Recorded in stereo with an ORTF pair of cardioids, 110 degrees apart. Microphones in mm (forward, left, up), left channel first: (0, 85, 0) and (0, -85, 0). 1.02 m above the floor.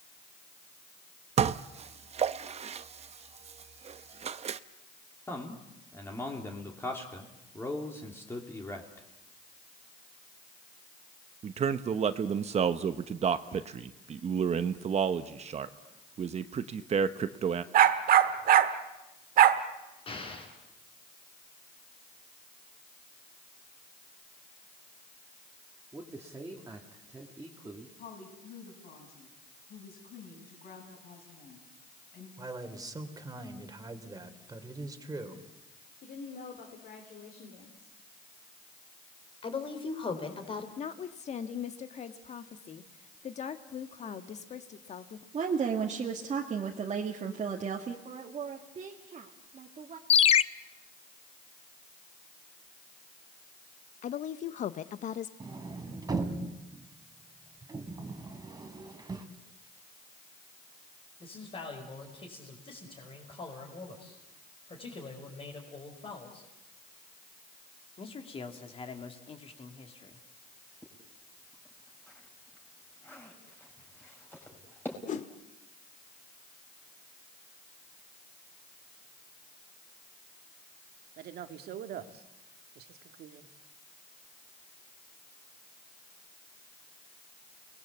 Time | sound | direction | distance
1.4 | dishes clattering | 40° right | 0.8 m
5.3 | a man speaking | 15° left | 3 m
11.4 | a man speaking | 40° right | 1.0 m
17.7 | a dog barking | 60° right | 1.4 m
20.1 | an explosion | 30° left | 5.5 m
25.9 | a man speaking | 15° right | 2.5 m
28.0 | a woman speaking | 60° left | 7 m
32.4 | a man speaking | 20° right | 3 m
36.0 | a woman speaking | 60° left | 3 m
39.4 | a woman speaking | 30° left | 4 m
40.8 | a woman speaking | 40° left | 1.6 m
45.3 | a woman speaking | 45° right | 2 m
48.0 | a woman speaking | 45° right | 2 m
50.1 | a ringtone | 35° left | 0.6 m
54.0 | a woman speaking | 50° left | 0.8 m
55.4 | a sliding door | 25° right | 2 m
61.2 | a man speaking | 35° left | 5.5 m
68.0 | a man speaking | 35° left | 2.5 m
70.8 | a zipper | 10° left | 6 m
75.1 | a whoosh | 45° left | 1.7 m
81.2 | a woman speaking | 70° right | 1.9 m